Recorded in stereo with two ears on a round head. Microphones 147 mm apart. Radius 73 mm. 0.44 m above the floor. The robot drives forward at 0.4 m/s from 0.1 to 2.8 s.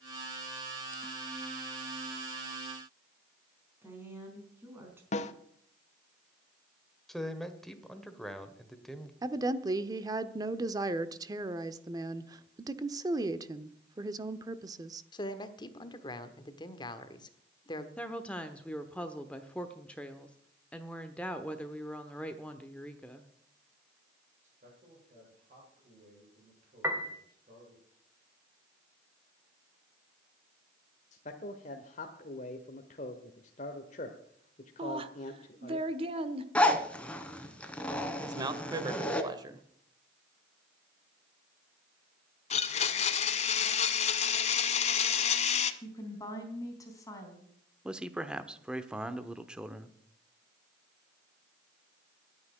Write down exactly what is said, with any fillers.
Diane Ewart. So they met deep underground in the dim... Evidently he had no desire to terrorize the man, but to conciliate him for his own purposes. So they met deep underground in the dim galleries. There... Several times we were puzzled by forking trails, and were in doubt whether we were on the right one to Eureka. Special Judge hopped away from the podium and started... Specklehead hopped away from a toad with a startled chirp, which caused oh, Ant to... there again! His mouth quivered with pleasure. You can bind me to silence. Was he perhaps very fond of little children?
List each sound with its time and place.
3.8 s a woman speaking: 15° right (ahead or behind), 4.5 m
5.1 s a snare drum: 45° left (ahead or behind), 0.9 m
7.1 s a man speaking: centre (ahead or behind), 1.5 m
9.2 s a woman speaking: 25° right (ahead or behind), 0.8 m
15.1 s a man speaking: 25° left (ahead or behind), 1.2 m
18.0 s a woman speaking: 10° left (ahead or behind), 0.9 m
24.4 s a man speaking: 50° right (ahead or behind), 9.5 m
26.8 s a piano: 15° right (ahead or behind), 1.6 m
31.1 s a man speaking: 45° left (ahead or behind), 1.4 m
34.8 s a woman speaking: 35° right (ahead or behind), 1.3 m
36.5 s a zipper: 10° left (ahead or behind), 1.2 m
38.2 s a man speaking: 25° right (ahead or behind), 1.5 m
42.5 s a blender: 40° left (ahead or behind), 0.8 m
45.8 s a woman speaking: 20° left (ahead or behind), 4 m
47.9 s a man speaking: 5° right (ahead or behind), 0.9 m